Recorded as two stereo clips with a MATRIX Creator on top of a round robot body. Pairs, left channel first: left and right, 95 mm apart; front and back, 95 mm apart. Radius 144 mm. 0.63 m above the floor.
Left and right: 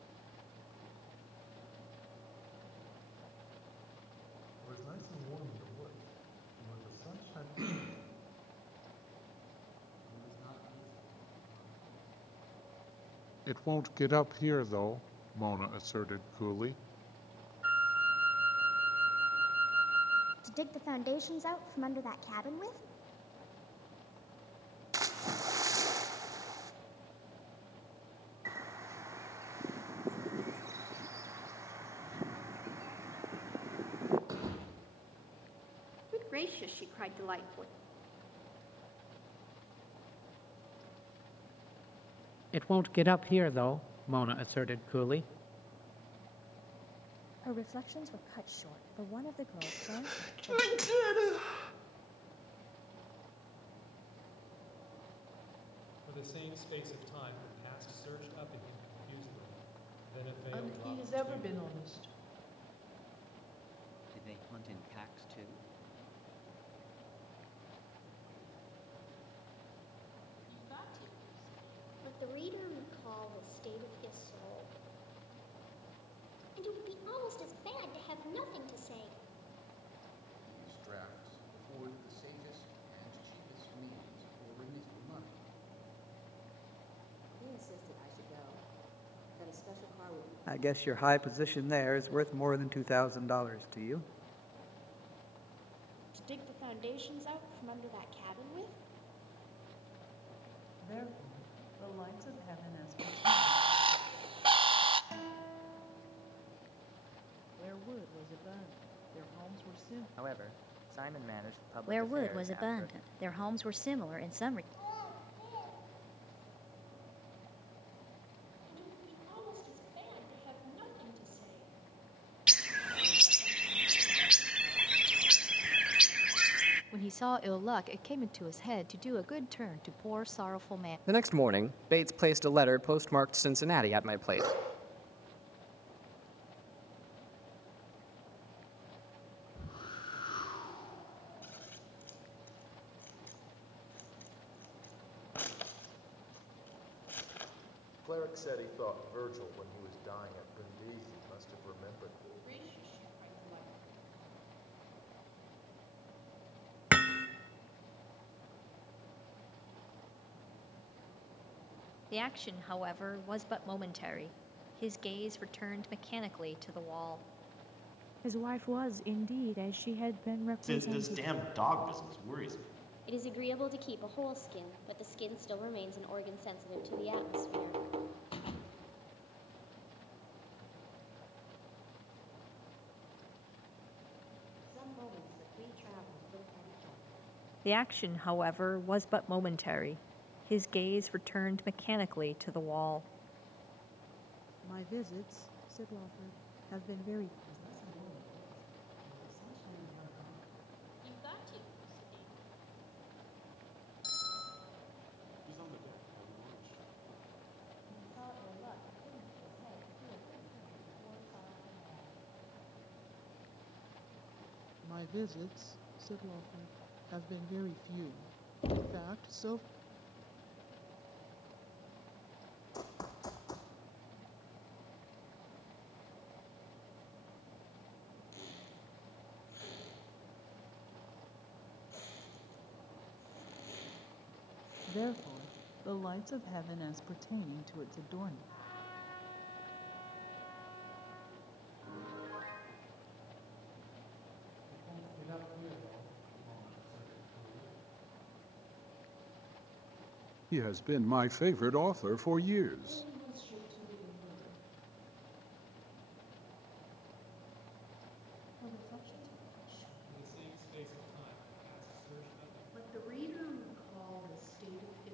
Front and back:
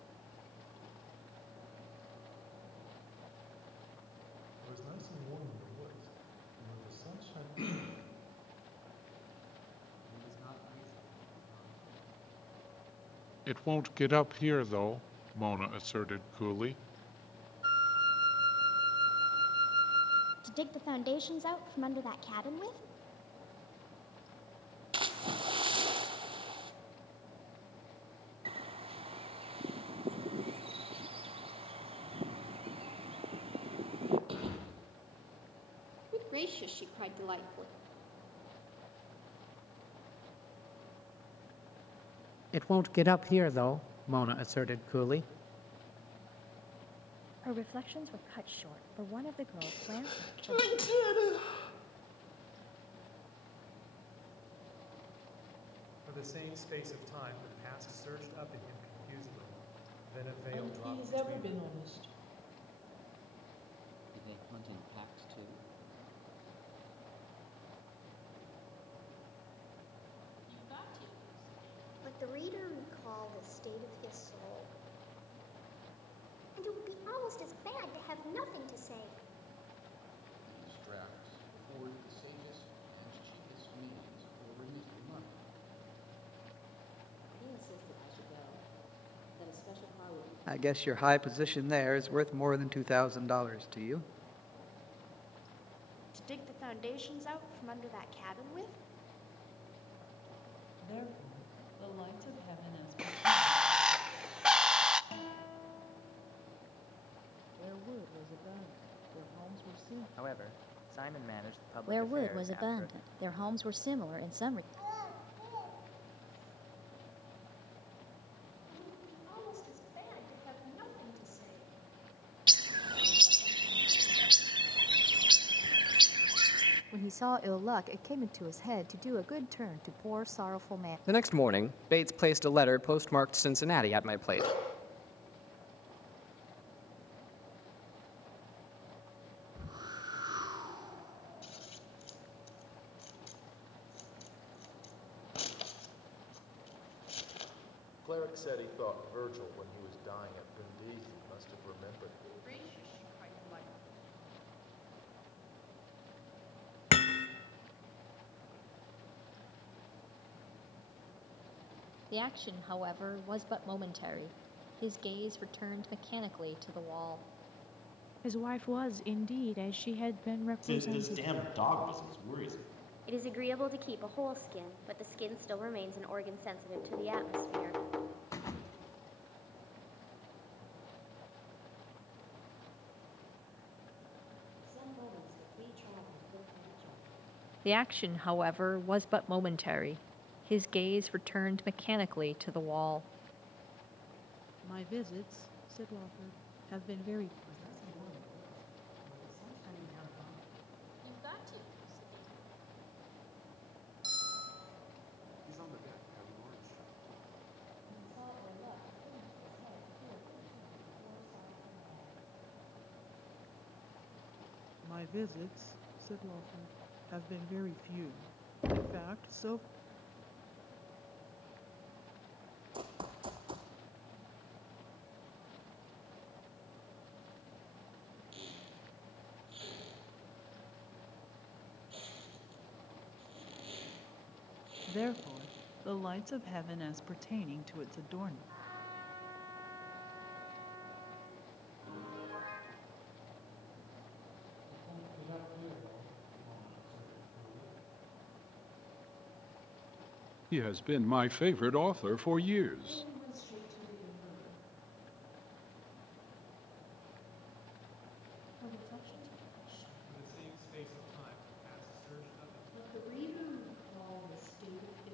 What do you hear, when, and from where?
4.6 s a man speaking: 160° left, 5 m
7.6 s throat clearing: 40° right, 9.5 m
10.0 s a man speaking: 55° left, 8 m
13.5 s a man speaking: 80° left, 0.7 m
17.6 s a flute: 160° right, 0.8 m
20.4 s a woman speaking: 35° left, 1.6 m
24.9 s a splash: 145° right, 1.5 m
28.4 s a bird: 155° right, 0.8 m
34.3 s a thud: 150° right, 4.5 m
36.1 s a woman speaking: 160° right, 3 m
42.5 s a man speaking: 35° left, 0.6 m
47.4 s a woman speaking: 115° left, 0.9 m
49.6 s a sneeze: 5° right, 1.6 m
56.1 s a man speaking: 120° left, 4.5 m
60.5 s a woman speaking: 170° right, 4.5 m
64.1 s a man speaking: 175° left, 1.6 m
70.5 s a woman speaking: 40° left, 8 m
72.0 s a woman speaking: 55° left, 3 m
76.6 s a woman speaking: 65° left, 3 m
80.5 s a man speaking: 140° right, 4.5 m
87.4 s a woman speaking: 35° right, 3.5 m
90.5 s a man speaking: 115° left, 1.0 m
96.1 s a woman speaking: 85° right, 2.5 m
100.8 s a woman speaking: 25° left, 5 m
103.0 s a bird: 100° right, 0.9 m
105.1 s a guitar: 30° right, 5 m
107.6 s a woman speaking: 170° right, 1.7 m
110.2 s a man speaking: 45° right, 1.3 m
111.9 s a woman speaking: 170° right, 0.7 m
114.7 s a child speaking: 125° left, 5 m
118.7 s a woman speaking: 60° right, 5.5 m
122.5 s a bird: 170° right, 0.6 m
126.9 s a woman speaking: 170° left, 0.7 m
131.1 s a man speaking: 45° right, 0.6 m
134.4 s a dog barking: 40° right, 4 m
139.6 s a whoosh: 135° left, 3 m
141.4 s scissors: 20° left, 2.5 m
148.1 s a man speaking: 40° left, 4 m
152.2 s a woman speaking: 80° right, 5 m
156.9 s hammering: 15° right, 1.6 m
162.1 s a woman speaking: 175° left, 1.4 m
168.2 s a woman speaking: 60° right, 0.6 m
170.6 s a man speaking: 5° left, 6.5 m
173.1 s a woman speaking: 110° left, 1.9 m
176.8 s knocking: 90° right, 2 m
178.3 s a thud: 60° left, 2 m
184.6 s a woman speaking: 165° right, 3 m
187.7 s a woman speaking: 125° left, 0.6 m
194.6 s a woman speaking: 70° left, 0.8 m
197.4 s a man speaking: 115° right, 6 m
201.0 s a woman speaking: 130° left, 3.5 m
204.0 s a bell: 135° left, 7 m
205.5 s a man speaking: 120° right, 3 m
207.9 s a woman speaking: 160° left, 4 m
214.8 s a woman speaking: 120° right, 0.8 m
218.6 s knocking: 105° left, 1.2 m
222.7 s running footsteps: 145° left, 1.8 m
228.3 s a squeak: 155° left, 7 m
234.9 s a woman speaking: 85° left, 1.4 m
238.5 s a trumpet: 130° left, 5 m
241.8 s a piano: 140° right, 9.5 m
244.7 s a man speaking: 145° right, 6 m
250.5 s a man speaking: 110° right, 0.7 m
252.8 s a woman speaking: 60° right, 9.5 m
258.6 s a woman speaking: 45° left, 7.5 m
260.1 s a man speaking: 80° right, 9 m
262.7 s a woman speaking: 5° left, 8.5 m